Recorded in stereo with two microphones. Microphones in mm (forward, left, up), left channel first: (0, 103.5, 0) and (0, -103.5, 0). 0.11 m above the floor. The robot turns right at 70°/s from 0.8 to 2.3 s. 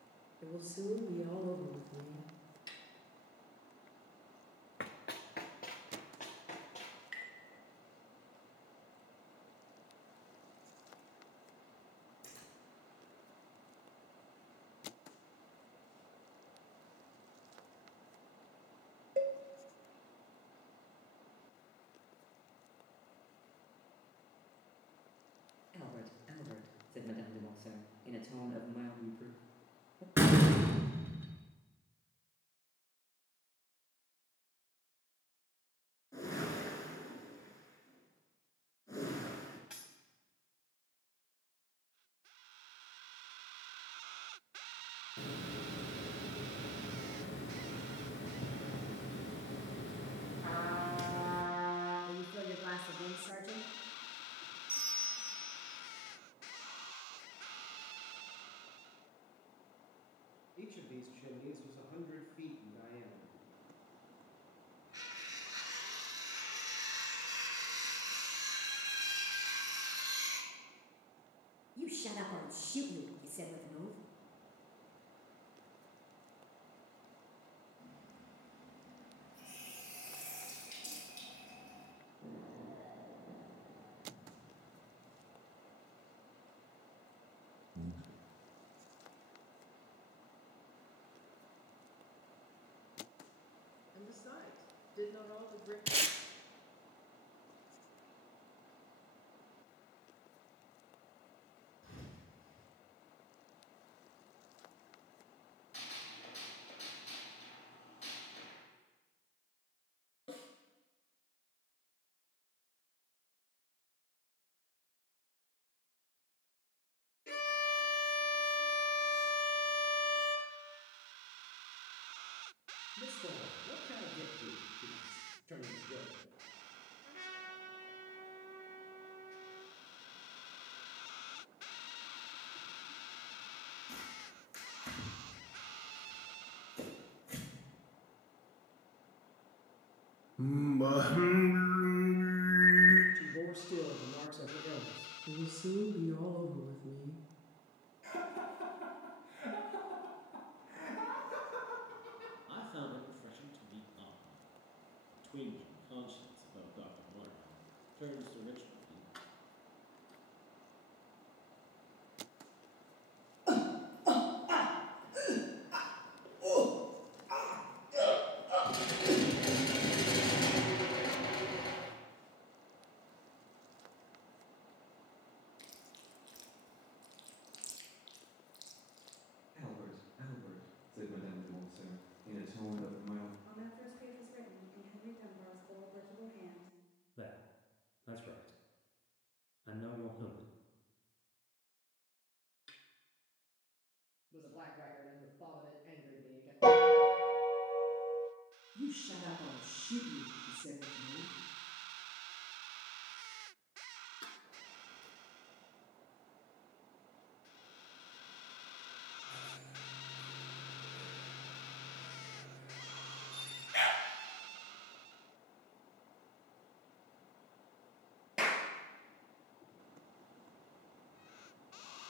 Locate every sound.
0.4 s a woman speaking: 170° right, 1.7 m; by 2.3 s 65° right, 1.7 m
2.7 s a snare drum: 20° left (ahead or behind), 1.1 m
4.8 s running footsteps: 70° left (ahead or behind), 0.6 m; by 7.0 s 35° left (ahead or behind), 2.5 m
7.1 s tapping: 5° right (ahead or behind), 1.3 m
12.2 s a finger snap: 30° left (ahead or behind), 3.5 m
19.2 s a cowbell: 40° right (ahead or behind), 1.1 m
25.7 s a man speaking: 5° left (ahead or behind), 2 m
30.2 s a door slam: 10° right (ahead or behind), 0.8 m
36.1 s a whoosh: 15° left (ahead or behind), 1.2 m
39.7 s a dropped coin: 5° right (ahead or behind), 2.5 m
45.2 s a hiss: 65° left (ahead or behind), 1.3 m
50.4 s a trumpet: 25° left (ahead or behind), 4 m
52.1 s a woman speaking: 10° right (ahead or behind), 1.3 m
54.7 s a bell: 50° left (ahead or behind), 2.5 m
60.6 s a man speaking: 40° left (ahead or behind), 1.9 m
64.9 s cutlery clinking: 20° right (ahead or behind), 1.0 m
71.8 s a woman speaking: 10° right (ahead or behind), 1.7 m
77.8 s a running tap: 40° left (ahead or behind), 3 m
82.2 s an explosion: 10° right (ahead or behind), 2 m
87.8 s breathing: 70° right (ahead or behind), 0.8 m
93.9 s a woman speaking: 20° left (ahead or behind), 1.3 m
95.9 s tape being pulled: 30° right (ahead or behind), 0.6 m
101.8 s a thud: 75° left (ahead or behind), 2 m
105.7 s a gunshot: 35° left (ahead or behind), 3.5 m
110.3 s a snare drum: 25° left (ahead or behind), 1.9 m
117.3 s a violin: 55° left (ahead or behind), 0.9 m
123.0 s a man speaking: 10° right (ahead or behind), 2.5 m
127.0 s a trumpet: 40° right (ahead or behind), 0.8 m
133.9 s tearing paper: 30° left (ahead or behind), 2.5 m
140.4 s singing: 20° left (ahead or behind), 0.8 m
143.2 s a man speaking: 35° left (ahead or behind), 1.3 m
145.3 s a woman speaking: 20° right (ahead or behind), 1.1 m
148.0 s laughter: 50° left (ahead or behind), 2.0 m
152.5 s a man speaking: 30° right (ahead or behind), 1.5 m
159.1 s keys jangling: centre (ahead or behind), 1.1 m
163.5 s a shout: 10° right (ahead or behind), 2.5 m
168.7 s dishes clattering: 20° left (ahead or behind), 1.1 m
175.6 s chewing: 20° right (ahead or behind), 0.8 m
179.5 s a man speaking: 5° right (ahead or behind), 3.5 m
183.4 s a woman speaking: 35° right (ahead or behind), 2.0 m
187.2 s a man speaking: 30° left (ahead or behind), 1.5 m
192.7 s a snare drum: 75° left (ahead or behind), 1.2 m
194.3 s a man speaking: 5° left (ahead or behind), 2.5 m
196.6 s a piano: 20° left (ahead or behind), 0.6 m
198.8 s a woman speaking: 25° right (ahead or behind), 3 m
204.2 s keys jangling: 25° left (ahead or behind), 0.9 m
209.2 s a squeak: 25° left (ahead or behind), 3 m
213.7 s a dog barking: 60° left (ahead or behind), 1.2 m
218.4 s a clap: 5° right (ahead or behind), 2 m